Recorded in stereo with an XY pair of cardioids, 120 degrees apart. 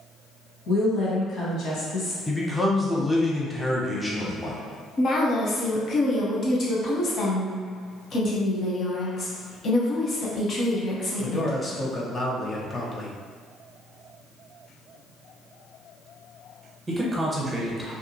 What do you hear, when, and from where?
0.7 s a woman speaking: 70° left, 1.1 m
2.3 s a man speaking: 10° left, 0.8 m
5.0 s a woman speaking: 45° left, 0.8 m
11.2 s a man speaking: 30° left, 0.7 m
16.9 s a man speaking: 20° right, 0.8 m